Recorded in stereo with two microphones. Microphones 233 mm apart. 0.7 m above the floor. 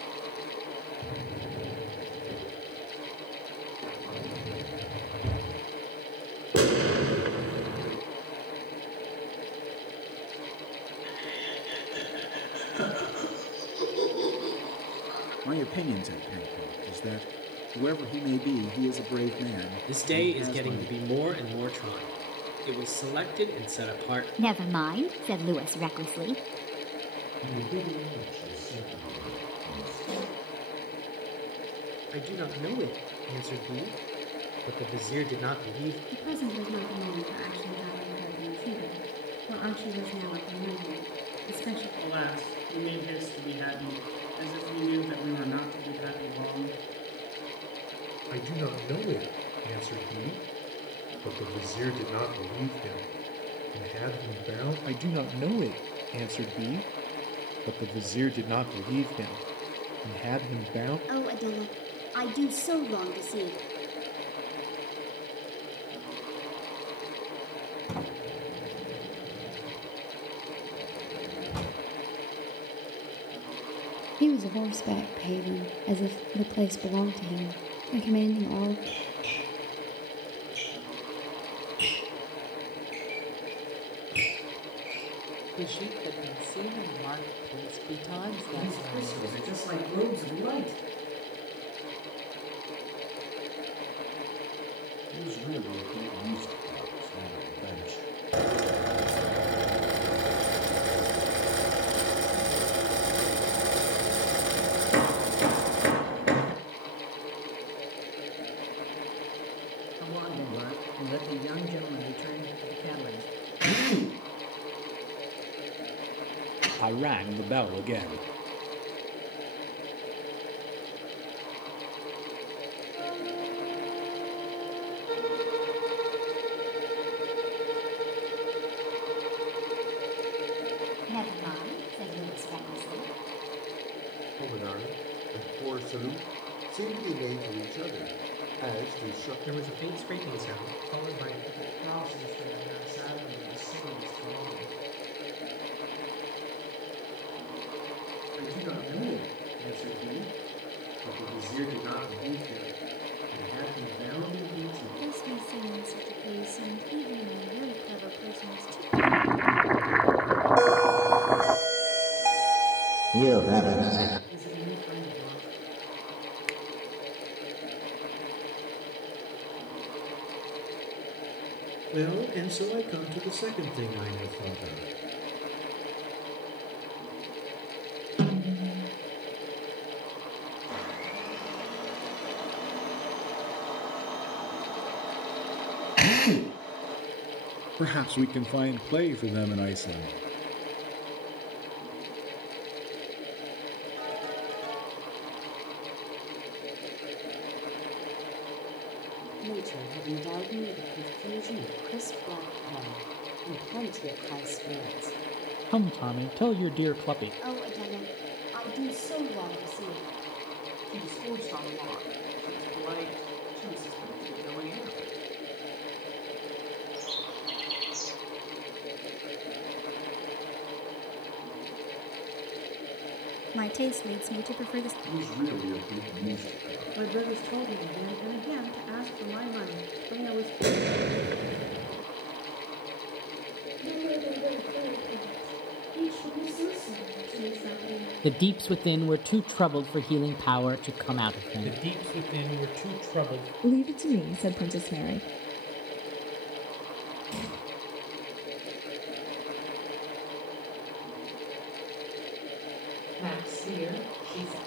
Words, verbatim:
My opinion, Ted Pencroft, is that whoever he may be, he is a brave man. This day is getting to be more and more trying. It was selected and set apart. Never mind, said Lewis recklessly. I do not know it, answered he. But the vizier did not believe. The present was not the moment for Archie Gallagher and Tudor, for Archie was now at the moment, especially. Alas, we made haste to be happy, as if we knew that we were not to be happy long. I do not know it, answered he. But the vizier did not believe him, and had him bound. I do not know it, answered he. But the vizier did not believe him, and had him bound. Oh, Adela, I do so long to see it. He was a horseback paving, as if the place belonged to him, and commanding all. The sheep had been seen in the marketplace betimes last night. Crystals are just like globes of light. There's really a great music box on the bench. Come on, Denmark, and let the young gentleman return to the cattling. I rang the bell again. Never mind, said Lewis recklessly. Promenade and poor salute seemed to be made for each other, as they shook. There was a faint scraping sound, followed by a process that sadly the singing was strong. I do not know it, answered he, but the vizier did not believe him, and had him bound in beaten. This may seem in such a case, and even in really clever persons too. You have a minute. Is it any kind of love? Well, and so I come to the second thing I have thought of. Perhaps we can find play for them in Iceland. Nature had endowed me with a profusion of crisp black hair and plenty of high spirits. Come, Tommy, tell your dear Cluppy. Oh, Adela, I do so long to see it. She discoursed on the lawn. She was polite. She was suspected of going out. My taste leads me to prefer this. He's really a big music guy. My brothers told me again and again to ask for my money when I was The deeps within were too troubled for healing power to come out of him. The deeps within were too troubled. Leave it to me, said Princess Mary. Max Sear, she said.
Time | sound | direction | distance
1.0 | a drawer | 30° right (ahead or behind) | 6.5 m
6.5 | an explosion | 70° right (ahead or behind) | 2 m
11.0 | laughter | 50° left (ahead or behind) | 6 m
15.4 | a man speaking | 65° left (ahead or behind) | 1.0 m
19.9 | a man speaking | 50° right (ahead or behind) | 1.9 m
24.4 | a woman speaking | 5° right (ahead or behind) | 0.8 m
27.4 | a man speaking | 40° right (ahead or behind) | 7.5 m
30.1 | a pop | 20° left (ahead or behind) | 5 m
32.1 | a man speaking | 55° right (ahead or behind) | 1.8 m
36.1 | a woman speaking | 55° left (ahead or behind) | 5.5 m
42.0 | a man speaking | 65° left (ahead or behind) | 5 m
48.3 | a man speaking | 50° left (ahead or behind) | 2.5 m
54.9 | a man speaking | 35° right (ahead or behind) | 0.7 m
61.1 | a woman speaking | 50° left (ahead or behind) | 1.5 m
67.9 | a sliding door | centre (ahead or behind) | 4 m
74.2 | a woman speaking | 35° left (ahead or behind) | 1.2 m
78.8 | a squeak | 45° right (ahead or behind) | 5.5 m
85.6 | a woman speaking | 20° left (ahead or behind) | 1.5 m
88.5 | a man speaking | 55° right (ahead or behind) | 10 m
95.1 | a man speaking | 25° left (ahead or behind) | 3.5 m
98.3 | a drill | 55° right (ahead or behind) | 1.4 m
104.9 | hammering | 55° right (ahead or behind) | 3 m
110.0 | a man speaking | 70° left (ahead or behind) | 2.5 m
113.6 | a drill | 55° left (ahead or behind) | 4.5 m
116.8 | a man speaking | 35° right (ahead or behind) | 0.9 m
122.9 | a flute | 15° right (ahead or behind) | 9.5 m
125.1 | a violin | 40° left (ahead or behind) | 1.8 m
131.1 | a woman speaking | 10° right (ahead or behind) | 6 m
134.4 | a man speaking | 15° right (ahead or behind) | 2.5 m
139.4 | a man speaking | 60° left (ahead or behind) | 3 m
141.5 | a woman speaking | 80° right | 3.5 m
148.4 | a man speaking | 80° right | 9 m
155.0 | a woman speaking | 60° right (ahead or behind) | 1.2 m
158.9 | boiling | centre (ahead or behind) | 1.0 m
160.6 | a doorbell | 10° right (ahead or behind) | 0.9 m
164.3 | a man speaking | 65° right (ahead or behind) | 9.5 m
166.5 | a finger snap | centre (ahead or behind) | 0.6 m
171.9 | a man speaking | 45° right (ahead or behind) | 2.5 m
178.2 | a snare drum | 55° right (ahead or behind) | 8 m
180.7 | a blender | 5° right (ahead or behind) | 10 m
186.0 | a drill | 40° left (ahead or behind) | 1.7 m
187.8 | a man speaking | 55° left (ahead or behind) | 0.9 m
194.0 | a ringtone | 25° right (ahead or behind) | 7.5 m
199.4 | a woman speaking | 15° left (ahead or behind) | 1.7 m
205.7 | a man speaking | 20° left (ahead or behind) | 0.6 m
207.4 | a woman speaking | 15° left (ahead or behind) | 5 m
210.9 | a woman speaking | 10° right (ahead or behind) | 6.5 m
217.0 | a bird | centre (ahead or behind) | 6 m
223.5 | a woman speaking | 45° left (ahead or behind) | 0.7 m
225.0 | a man speaking | 85° right | 7 m
227.0 | a woman speaking | 70° right (ahead or behind) | 1.7 m
230.6 | an explosion | 45° right (ahead or behind) | 0.6 m
233.8 | a woman speaking | 50° right (ahead or behind) | 3.5 m
238.2 | a man speaking | 20° left (ahead or behind) | 0.6 m
241.6 | a man speaking | 35° right (ahead or behind) | 2.5 m
243.6 | a woman speaking | 35° left (ahead or behind) | 0.8 m
247.3 | a gunshot | 35° left (ahead or behind) | 4 m
253.2 | a woman speaking | 5° left (ahead or behind) | 9 m